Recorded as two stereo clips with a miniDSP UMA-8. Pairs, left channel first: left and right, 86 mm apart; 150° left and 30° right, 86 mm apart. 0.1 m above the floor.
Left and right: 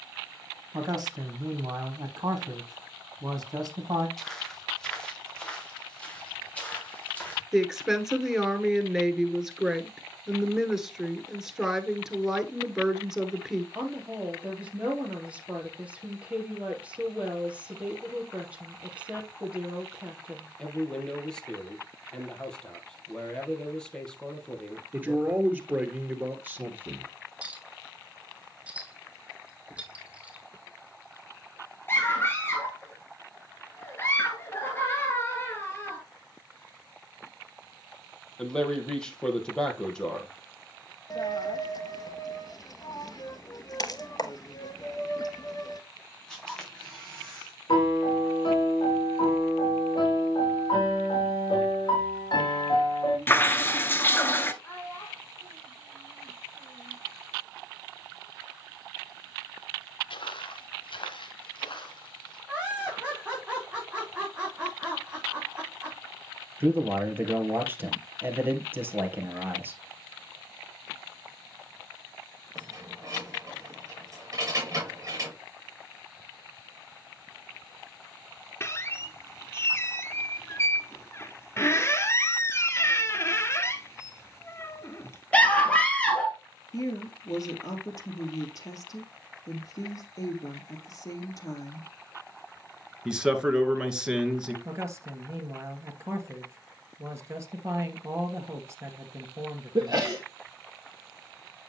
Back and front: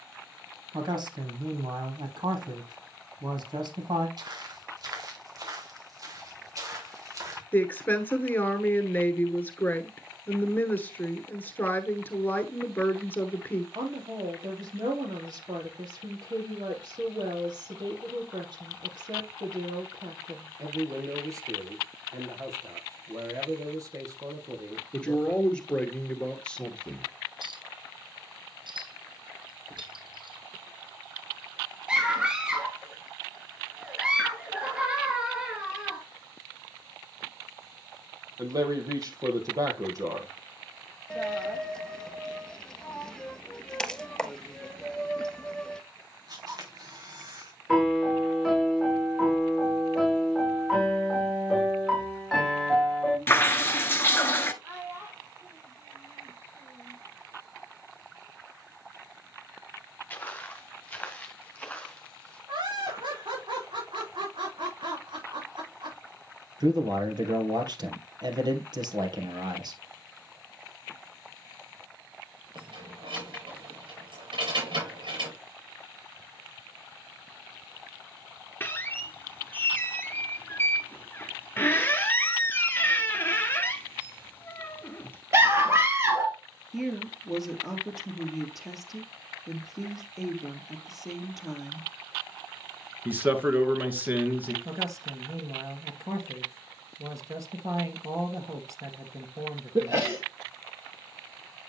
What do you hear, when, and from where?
0.7 s a man speaking: 50° right, 4 m
4.2 s footsteps: 5° left, 3 m; by 7.4 s 20° left, 4.5 m
7.5 s a woman speaking: 170° right, 1.4 m
13.8 s a woman speaking: 20° right, 3 m
20.6 s a man speaking: 10° left, 2.5 m
24.9 s a man speaking: 140° right, 1.7 m
27.4 s a clink: 15° right, 2.5 m
31.9 s a scream: 45° left, 2 m
38.4 s a man speaking: 10° left, 2.5 m
41.1 s a dropped coin: 70° left, 0.9 m
46.3 s a camera shutter: 5° left, 5 m
47.7 s a piano: 55° left, 5 m
53.3 s dripping: 125° left, 1.0 m
54.6 s a child speaking: 30° left, 3 m
60.1 s footsteps: 80° left, 1.4 m; by 62.4 s 75° left, 4.5 m
62.5 s laughter: 10° right, 5.5 m
66.6 s a man speaking: 30° right, 2 m
72.5 s keys jangling: 40° right, 7.5 m
78.6 s a squeak: 110° left, 1.1 m
85.3 s a scream: 20° left, 2.5 m
86.7 s a woman speaking: 55° left, 2.5 m
93.0 s a man speaking: 25° right, 1.5 m
94.7 s a man speaking: 50° right, 2 m
99.8 s a sneeze: 65° right, 1.8 m